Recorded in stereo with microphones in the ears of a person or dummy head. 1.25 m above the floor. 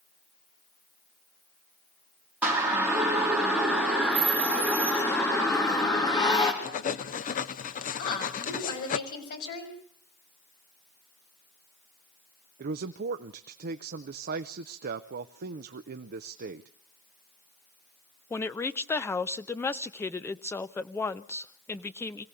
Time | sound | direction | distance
2.4 | a siren | 5° right (ahead or behind) | 4.5 m
6.6 | writing | 40° left (ahead or behind) | 0.7 m
8.0 | a woman speaking | 55° left (ahead or behind) | 7 m
12.6 | a man speaking | 50° right (ahead or behind) | 0.6 m
18.3 | a woman speaking | 15° left (ahead or behind) | 0.7 m